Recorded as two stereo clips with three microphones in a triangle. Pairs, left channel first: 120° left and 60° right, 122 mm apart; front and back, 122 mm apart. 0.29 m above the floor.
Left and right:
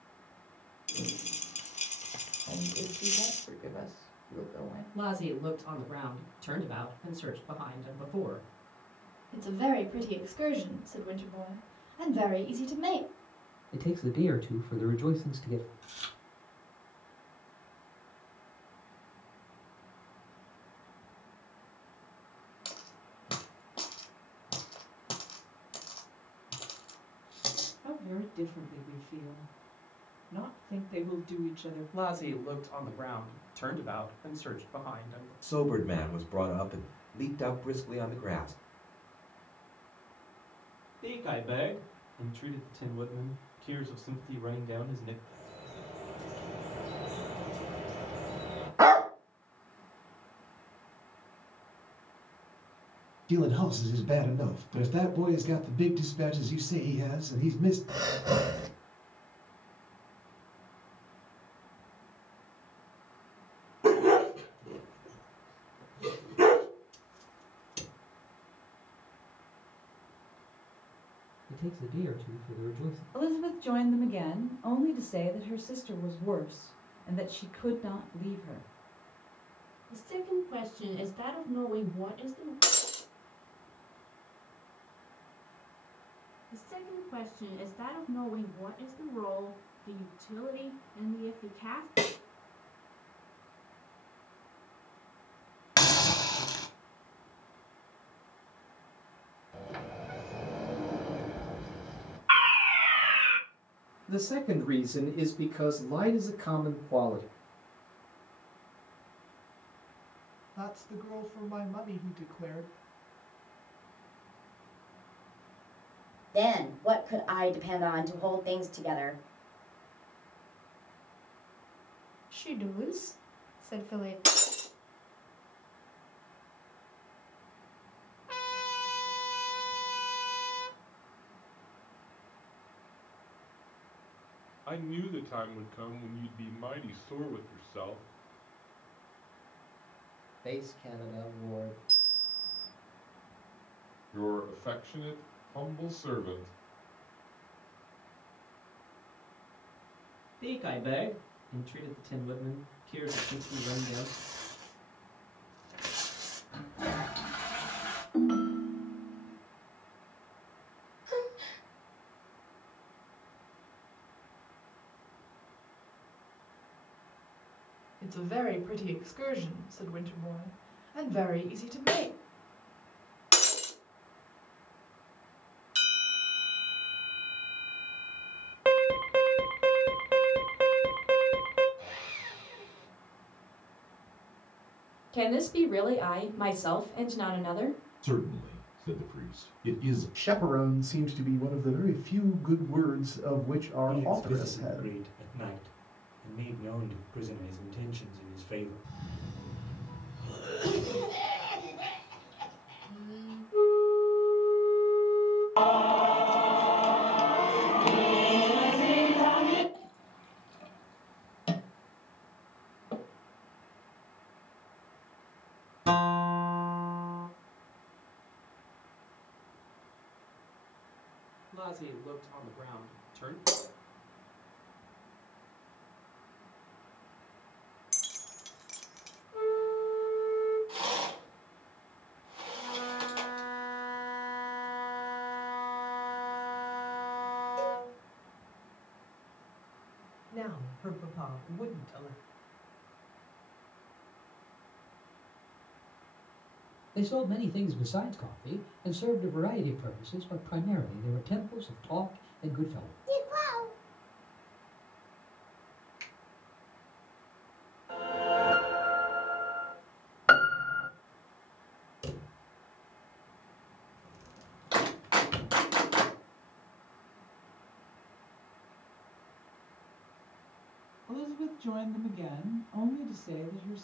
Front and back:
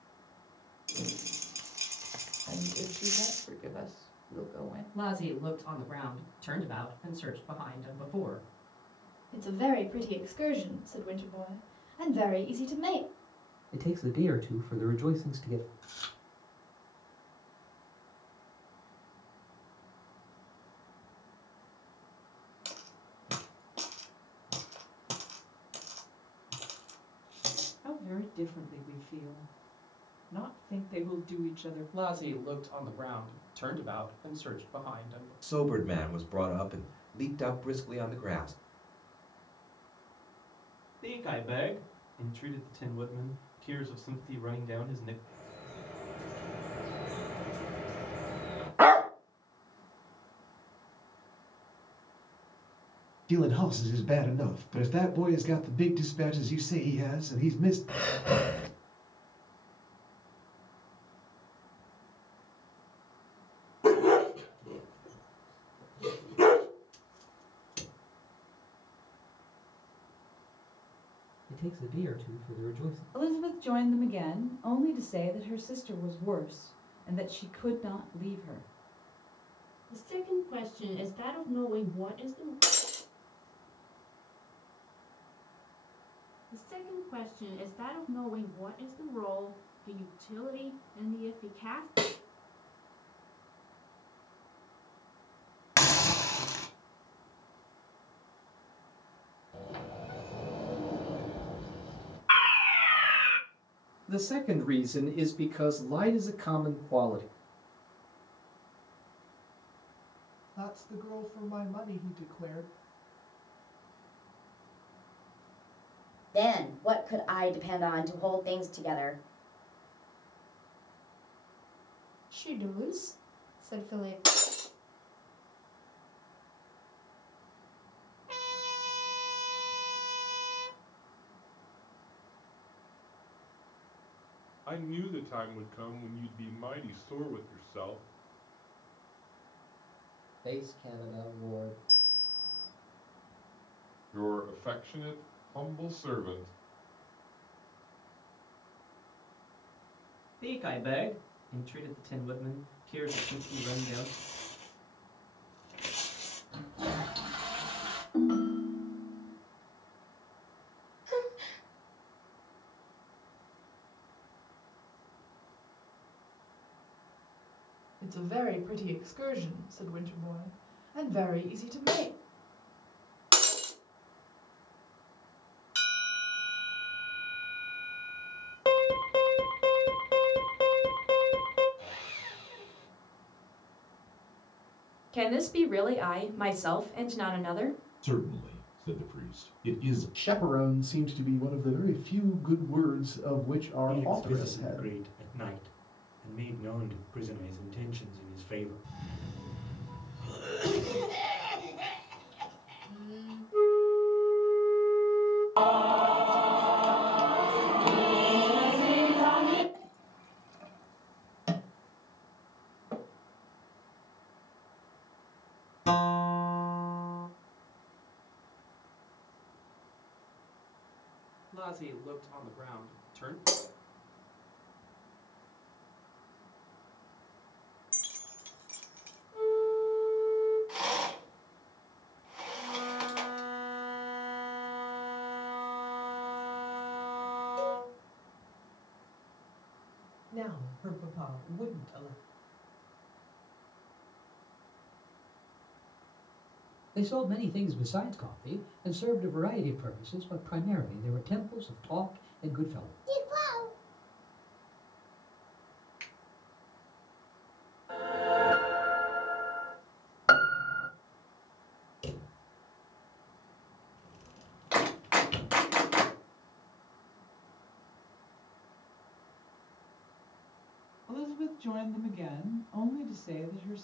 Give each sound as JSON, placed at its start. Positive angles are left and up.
{"t": 0.9, "sound": "a dropped coin", "azimuth_deg": 115, "distance_m": 0.5}
{"t": 2.5, "sound": "a woman speaking", "azimuth_deg": 90, "distance_m": 1.3}
{"t": 4.9, "sound": "a woman speaking", "azimuth_deg": -75, "distance_m": 1.9}
{"t": 9.3, "sound": "a woman speaking", "azimuth_deg": -35, "distance_m": 2.5}
{"t": 13.7, "sound": "a man speaking", "azimuth_deg": 140, "distance_m": 1.1}
{"t": 15.8, "sound": "chewing", "azimuth_deg": -60, "distance_m": 1.4}
{"t": 22.6, "sound": "a dropped coin", "azimuth_deg": 165, "distance_m": 1.1}
{"t": 27.8, "sound": "a woman speaking", "azimuth_deg": -65, "distance_m": 3.0}
{"t": 31.9, "sound": "a woman speaking", "azimuth_deg": 175, "distance_m": 1.1}
{"t": 35.4, "sound": "a man speaking", "azimuth_deg": 80, "distance_m": 0.9}
{"t": 41.0, "sound": "a man speaking", "azimuth_deg": -55, "distance_m": 3.0}
{"t": 45.3, "sound": "dripping", "azimuth_deg": -75, "distance_m": 3.0}
{"t": 48.8, "sound": "a dog barking", "azimuth_deg": -115, "distance_m": 0.6}
{"t": 53.3, "sound": "a man speaking", "azimuth_deg": -80, "distance_m": 1.8}
{"t": 57.9, "sound": "breathing", "azimuth_deg": -70, "distance_m": 0.6}
{"t": 63.8, "sound": "a dog barking", "azimuth_deg": -35, "distance_m": 1.5}
{"t": 66.9, "sound": "scissors", "azimuth_deg": -80, "distance_m": 3.5}
{"t": 71.5, "sound": "a man speaking", "azimuth_deg": -25, "distance_m": 2.0}
{"t": 73.1, "sound": "a woman speaking", "azimuth_deg": 60, "distance_m": 1.1}
{"t": 79.9, "sound": "a woman speaking", "azimuth_deg": -25, "distance_m": 3.0}
{"t": 82.6, "sound": "breaking glass", "azimuth_deg": 165, "distance_m": 1.1}
{"t": 86.5, "sound": "a woman speaking", "azimuth_deg": 65, "distance_m": 1.5}
{"t": 92.0, "sound": "a snare drum", "azimuth_deg": 135, "distance_m": 1.0}
{"t": 95.8, "sound": "a hiss", "azimuth_deg": 60, "distance_m": 0.6}
{"t": 99.5, "sound": "a sliding door", "azimuth_deg": 20, "distance_m": 1.1}
{"t": 102.3, "sound": "a fire alarm", "azimuth_deg": -40, "distance_m": 3.0}
{"t": 104.1, "sound": "a man speaking", "azimuth_deg": -95, "distance_m": 1.9}
{"t": 110.6, "sound": "a woman speaking", "azimuth_deg": 20, "distance_m": 1.5}
{"t": 116.3, "sound": "a woman speaking", "azimuth_deg": -30, "distance_m": 1.2}
{"t": 122.3, "sound": "a woman speaking", "azimuth_deg": -165, "distance_m": 1.1}
{"t": 124.2, "sound": "breaking glass", "azimuth_deg": -50, "distance_m": 2.0}
{"t": 128.3, "sound": "a trumpet", "azimuth_deg": -160, "distance_m": 1.0}
{"t": 134.7, "sound": "a man speaking", "azimuth_deg": 55, "distance_m": 1.1}
{"t": 140.4, "sound": "a man speaking", "azimuth_deg": -155, "distance_m": 1.2}
{"t": 141.9, "sound": "a bell", "azimuth_deg": -65, "distance_m": 1.7}
{"t": 144.1, "sound": "a man speaking", "azimuth_deg": 125, "distance_m": 1.2}
{"t": 150.4, "sound": "a man speaking", "azimuth_deg": -70, "distance_m": 3.0}
{"t": 153.1, "sound": "tearing paper", "azimuth_deg": -5, "distance_m": 0.8}
{"t": 156.5, "sound": "a toilet flushing", "azimuth_deg": -175, "distance_m": 1.1}
{"t": 158.1, "sound": "a ringtone", "azimuth_deg": 30, "distance_m": 0.9}
{"t": 161.1, "sound": "a gasp", "azimuth_deg": -20, "distance_m": 2.5}
{"t": 168.0, "sound": "a woman speaking", "azimuth_deg": -160, "distance_m": 1.7}
{"t": 171.9, "sound": "a snare drum", "azimuth_deg": 45, "distance_m": 0.6}
{"t": 173.3, "sound": "breaking glass", "azimuth_deg": 145, "distance_m": 0.9}
{"t": 175.8, "sound": "a bell", "azimuth_deg": -75, "distance_m": 3.5}
{"t": 178.7, "sound": "an alarm", "azimuth_deg": 10, "distance_m": 0.7}
{"t": 181.8, "sound": "sawing", "azimuth_deg": -20, "distance_m": 1.8}
{"t": 185.1, "sound": "a woman speaking", "azimuth_deg": 100, "distance_m": 1.3}
{"t": 188.0, "sound": "a man speaking", "azimuth_deg": -20, "distance_m": 2.0}
{"t": 190.2, "sound": "a man speaking", "azimuth_deg": -10, "distance_m": 1.3}
{"t": 193.9, "sound": "a man speaking", "azimuth_deg": -80, "distance_m": 3.0}
{"t": 198.8, "sound": "a cough", "azimuth_deg": 90, "distance_m": 1.6}
{"t": 203.5, "sound": "a flute", "azimuth_deg": 80, "distance_m": 0.9}
{"t": 205.6, "sound": "singing", "azimuth_deg": 145, "distance_m": 0.6}
{"t": 209.7, "sound": "a clink", "azimuth_deg": 130, "distance_m": 0.7}
{"t": 215.9, "sound": "a guitar", "azimuth_deg": -25, "distance_m": 1.0}
{"t": 221.5, "sound": "a woman speaking", "azimuth_deg": -80, "distance_m": 3.0}
{"t": 223.5, "sound": "breaking glass", "azimuth_deg": -120, "distance_m": 1.1}
{"t": 227.9, "sound": "keys jangling", "azimuth_deg": -145, "distance_m": 0.6}
{"t": 229.3, "sound": "a flute", "azimuth_deg": -145, "distance_m": 1.5}
{"t": 230.7, "sound": "a rattle", "azimuth_deg": -100, "distance_m": 1.4}
{"t": 232.6, "sound": "a flute", "azimuth_deg": 165, "distance_m": 1.1}
{"t": 237.6, "sound": "a cowbell", "azimuth_deg": -40, "distance_m": 2.5}
{"t": 240.3, "sound": "a woman speaking", "azimuth_deg": -175, "distance_m": 1.8}
{"t": 246.9, "sound": "a man speaking", "azimuth_deg": 145, "distance_m": 1.2}
{"t": 253.1, "sound": "a child speaking", "azimuth_deg": -130, "distance_m": 0.9}
{"t": 256.0, "sound": "a finger snap", "azimuth_deg": -115, "distance_m": 1.8}
{"t": 257.9, "sound": "a whoosh", "azimuth_deg": -45, "distance_m": 3.0}
{"t": 260.3, "sound": "a piano", "azimuth_deg": 45, "distance_m": 0.7}
{"t": 262.0, "sound": "a drawer", "azimuth_deg": 5, "distance_m": 1.0}
{"t": 264.7, "sound": "a clap", "azimuth_deg": -105, "distance_m": 2.0}
{"t": 271.1, "sound": "a woman speaking", "azimuth_deg": -85, "distance_m": 2.5}